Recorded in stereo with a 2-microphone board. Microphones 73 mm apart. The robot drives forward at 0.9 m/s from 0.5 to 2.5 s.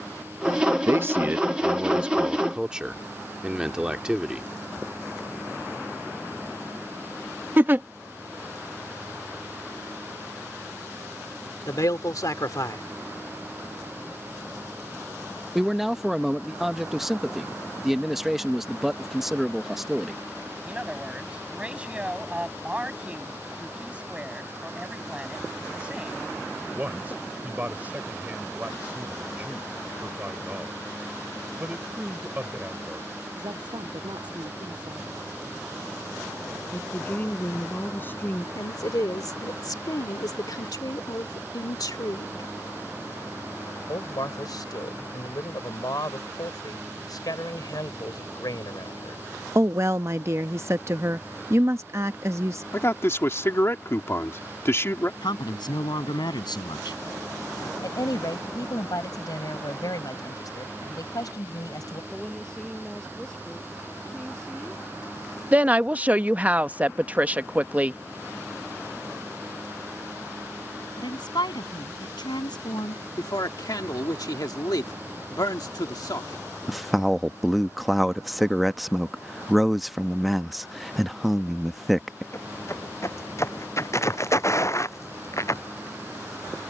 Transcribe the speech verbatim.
They see it in what is called culture, in mental activity. The baleful sacrifice. We were now for a moment the object of sympathy. The administration was the butt of considerable hostility. In other words, the ratio of r cubed to p squared on every planet is the same. Once, he bought a second-hand black suit of June for five dollars, but it proved a bad bargain. That did not seem inside. If the dream room of all the stream, hence it is that Spry is the country of intrigue. Old Martha stood in the middle of a mob of poultry, scattering handfuls of grain around her. Oh, well, my dear, he said to her, you must act as you... I thought this was cigarette coupons to shoot... Re Competence no longer mattered so much. At any rate, the people invited to dinner were very much interested, and they questioned me as to what... But when you see most whisper, do you see? Then I will show you how, said Patricia quickly. But in spite of him, transformed before a candle which he has lit burns to the socket. A foul blue cloud of cigarette smoke rose from the mass and hung in the thick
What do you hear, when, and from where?
0.9 s a man speaking: 35° right (ahead or behind); by 4.5 s 10° right (ahead or behind)
7.6 s a giggle: 30° right (ahead or behind)
11.7 s a man speaking: 55° left (ahead or behind)
15.6 s a man speaking: 5° right (ahead or behind)
20.6 s a man speaking: 15° right (ahead or behind)
26.8 s a man speaking: 25° right (ahead or behind)
33.4 s a woman speaking: 75° right (ahead or behind)
36.7 s a woman speaking: 25° left (ahead or behind)
38.5 s a woman speaking: 60° left (ahead or behind)
43.9 s a man speaking: 65° left (ahead or behind)
49.5 s a woman speaking: 40° right (ahead or behind)
52.7 s a man speaking: 35° left (ahead or behind)
55.2 s a man speaking: 75° left (ahead or behind)
57.8 s a woman speaking: 60° left (ahead or behind)
62.1 s a woman speaking: 10° left (ahead or behind)
65.5 s a woman speaking: 20° right (ahead or behind)
71.0 s a woman speaking: 80° left
73.2 s a man speaking: 60° left (ahead or behind)
76.7 s a man speaking: centre (ahead or behind)
82.3 s footsteps: 40° left (ahead or behind)